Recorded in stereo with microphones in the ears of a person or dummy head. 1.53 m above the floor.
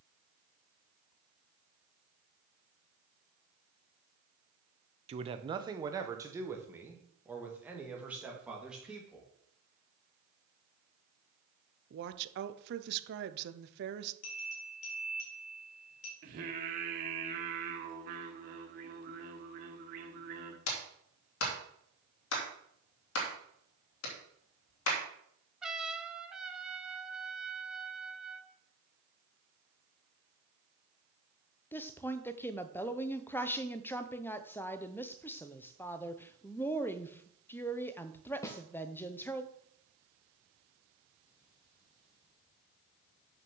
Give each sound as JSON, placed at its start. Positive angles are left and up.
{"t": 5.1, "sound": "a man speaking", "side_deg": -35, "distance_m": 0.7}
{"t": 11.9, "sound": "a woman speaking", "side_deg": -60, "distance_m": 0.8}
{"t": 14.2, "sound": "a bell", "side_deg": 40, "distance_m": 2.0}
{"t": 16.2, "sound": "singing", "side_deg": -50, "distance_m": 1.5}
{"t": 20.7, "sound": "a clap", "side_deg": 90, "distance_m": 3.0}
{"t": 25.6, "sound": "a trumpet", "side_deg": -5, "distance_m": 0.9}
{"t": 31.7, "sound": "a woman speaking", "side_deg": 10, "distance_m": 0.6}
{"t": 38.4, "sound": "a snare drum", "side_deg": 15, "distance_m": 0.9}